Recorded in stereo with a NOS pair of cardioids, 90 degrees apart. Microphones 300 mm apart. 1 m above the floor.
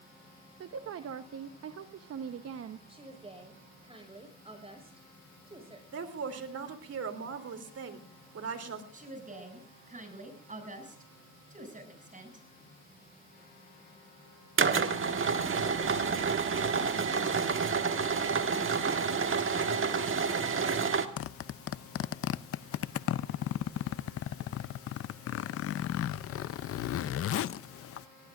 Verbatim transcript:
So goodbye, Dorothy. I hope we shall meet again. She was gay, kindly, august, to a certain. Therefore should not appear a marvelous thing when I shall... She was gay, kindly, august, to a certain extent.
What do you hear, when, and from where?
0.6 s a woman speaking: 55° right, 1.0 m
2.9 s a woman speaking: 20° right, 5.5 m
5.9 s a woman speaking: 55° right, 3 m
8.9 s a woman speaking: 25° right, 7 m
14.6 s a drill: 45° right, 1.4 m
21.2 s a zipper: 50° left, 0.6 m